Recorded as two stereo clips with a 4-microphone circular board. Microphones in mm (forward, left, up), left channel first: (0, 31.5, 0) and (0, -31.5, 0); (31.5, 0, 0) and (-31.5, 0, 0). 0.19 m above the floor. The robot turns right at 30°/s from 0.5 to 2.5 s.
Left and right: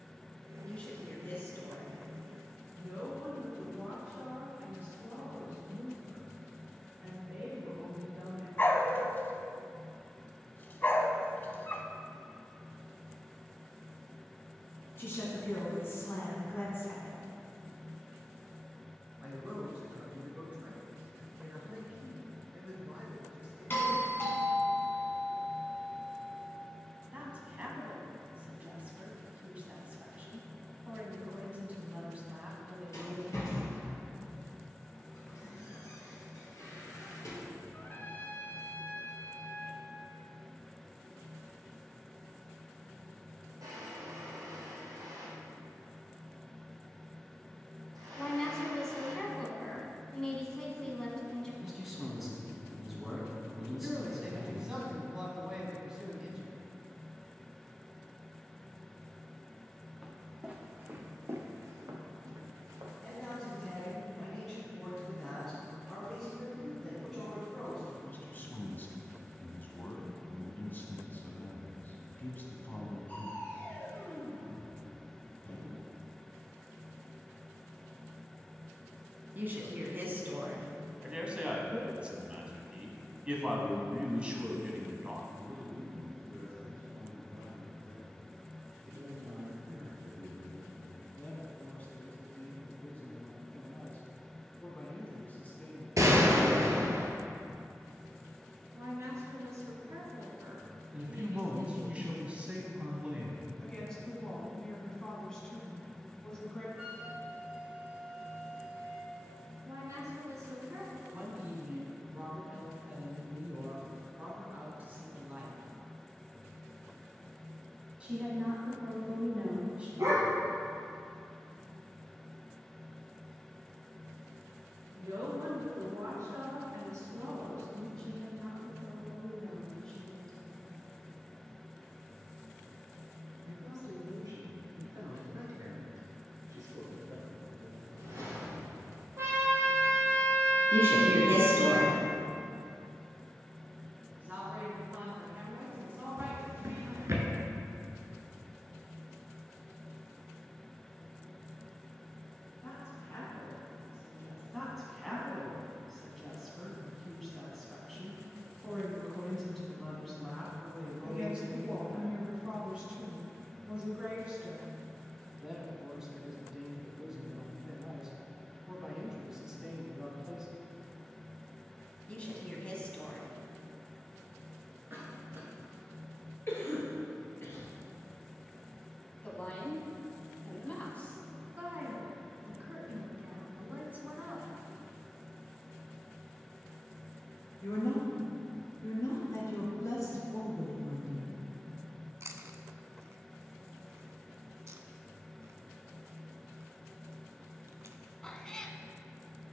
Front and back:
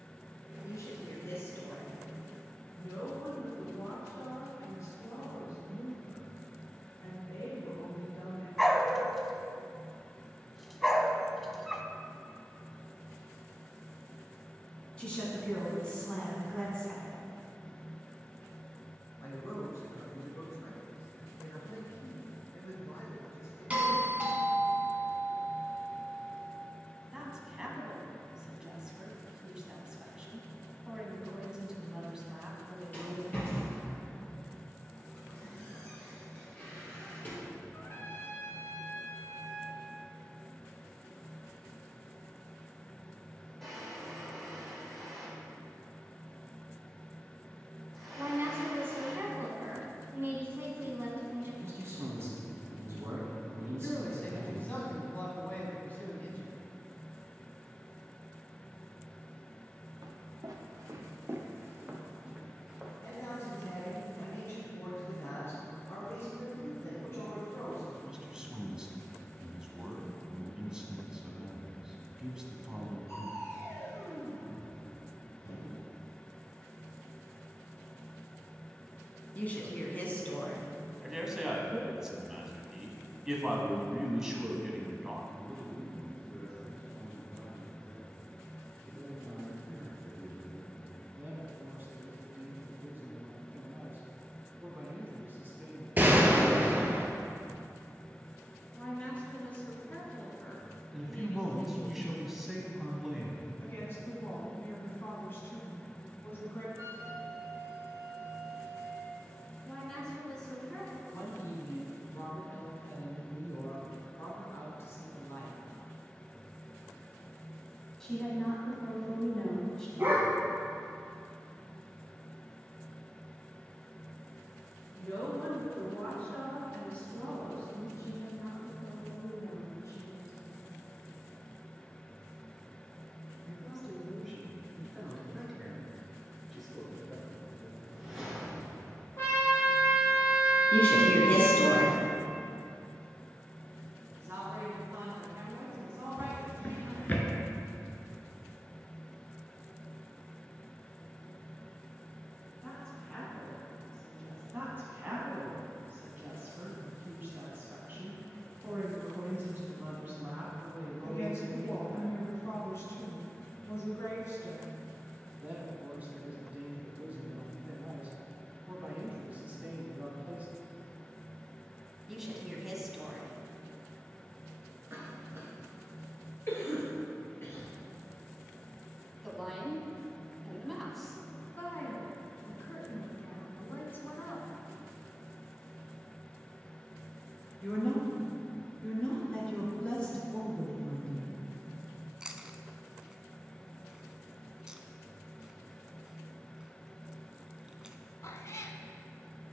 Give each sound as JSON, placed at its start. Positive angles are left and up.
{"t": 0.7, "sound": "a woman speaking", "azimuth_deg": 20, "distance_m": 2.0}
{"t": 2.7, "sound": "a woman speaking", "azimuth_deg": -35, "distance_m": 3.0}
{"t": 8.6, "sound": "a dog barking", "azimuth_deg": 85, "distance_m": 0.6}
{"t": 15.0, "sound": "a woman speaking", "azimuth_deg": 60, "distance_m": 1.4}
{"t": 19.2, "sound": "a man speaking", "azimuth_deg": -30, "distance_m": 2.5}
{"t": 23.7, "sound": "a doorbell", "azimuth_deg": 120, "distance_m": 1.9}
{"t": 27.1, "sound": "a woman speaking", "azimuth_deg": -120, "distance_m": 1.4}
{"t": 32.9, "sound": "a rattle", "azimuth_deg": 60, "distance_m": 3.0}
{"t": 37.7, "sound": "a trumpet", "azimuth_deg": 40, "distance_m": 0.7}
{"t": 43.6, "sound": "a drawer", "azimuth_deg": -90, "distance_m": 2.0}
{"t": 48.2, "sound": "a woman speaking", "azimuth_deg": 165, "distance_m": 1.3}
{"t": 51.6, "sound": "a man speaking", "azimuth_deg": 180, "distance_m": 2.5}
{"t": 53.8, "sound": "a man speaking", "azimuth_deg": -25, "distance_m": 1.5}
{"t": 60.0, "sound": "footsteps", "azimuth_deg": -175, "distance_m": 1.7}
{"t": 63.0, "sound": "a man speaking", "azimuth_deg": 5, "distance_m": 2.0}
{"t": 68.0, "sound": "a man speaking", "azimuth_deg": 110, "distance_m": 1.2}
{"t": 73.1, "sound": "crushing", "azimuth_deg": 30, "distance_m": 1.6}
{"t": 79.3, "sound": "a woman speaking", "azimuth_deg": -50, "distance_m": 1.5}
{"t": 81.0, "sound": "a man speaking", "azimuth_deg": -120, "distance_m": 1.1}
{"t": 85.3, "sound": "a man speaking", "azimuth_deg": -90, "distance_m": 2.5}
{"t": 91.2, "sound": "a man speaking", "azimuth_deg": 140, "distance_m": 2.0}
{"t": 96.0, "sound": "a gunshot", "azimuth_deg": -125, "distance_m": 1.0}
{"t": 98.7, "sound": "a woman speaking", "azimuth_deg": -65, "distance_m": 1.9}
{"t": 100.9, "sound": "a man speaking", "azimuth_deg": -105, "distance_m": 1.0}
{"t": 103.6, "sound": "a woman speaking", "azimuth_deg": 15, "distance_m": 1.6}
{"t": 106.8, "sound": "a flute", "azimuth_deg": -150, "distance_m": 2.0}
{"t": 109.7, "sound": "a woman speaking", "azimuth_deg": -80, "distance_m": 1.8}
{"t": 111.1, "sound": "a woman speaking", "azimuth_deg": -35, "distance_m": 2.0}
{"t": 118.0, "sound": "a woman speaking", "azimuth_deg": -65, "distance_m": 1.3}
{"t": 120.0, "sound": "a dog barking", "azimuth_deg": -125, "distance_m": 1.7}
{"t": 125.0, "sound": "a woman speaking", "azimuth_deg": -65, "distance_m": 2.5}
{"t": 128.0, "sound": "a woman speaking", "azimuth_deg": 10, "distance_m": 2.0}
{"t": 133.4, "sound": "a man speaking", "azimuth_deg": -90, "distance_m": 3.0}
{"t": 137.8, "sound": "a whoosh", "azimuth_deg": -95, "distance_m": 3.0}
{"t": 139.2, "sound": "a trumpet", "azimuth_deg": -45, "distance_m": 3.0}
{"t": 140.7, "sound": "a woman speaking", "azimuth_deg": -60, "distance_m": 1.5}
{"t": 144.2, "sound": "a woman speaking", "azimuth_deg": -145, "distance_m": 2.0}
{"t": 146.2, "sound": "a drawer", "azimuth_deg": -60, "distance_m": 1.2}
{"t": 152.6, "sound": "a woman speaking", "azimuth_deg": 70, "distance_m": 1.8}
{"t": 154.5, "sound": "a woman speaking", "azimuth_deg": 175, "distance_m": 1.4}
{"t": 161.0, "sound": "a woman speaking", "azimuth_deg": -25, "distance_m": 2.5}
{"t": 165.4, "sound": "a man speaking", "azimuth_deg": -165, "distance_m": 1.5}
{"t": 172.1, "sound": "a woman speaking", "azimuth_deg": 105, "distance_m": 1.2}
{"t": 174.9, "sound": "a cough", "azimuth_deg": -140, "distance_m": 2.5}
{"t": 176.5, "sound": "a cough", "azimuth_deg": 45, "distance_m": 3.0}
{"t": 179.2, "sound": "a woman speaking", "azimuth_deg": 85, "distance_m": 1.5}
{"t": 181.6, "sound": "a woman speaking", "azimuth_deg": -40, "distance_m": 1.5}
{"t": 187.6, "sound": "a woman speaking", "azimuth_deg": 70, "distance_m": 2.5}
{"t": 192.2, "sound": "chewing", "azimuth_deg": -110, "distance_m": 0.5}
{"t": 198.2, "sound": "a cat meowing", "azimuth_deg": 15, "distance_m": 0.5}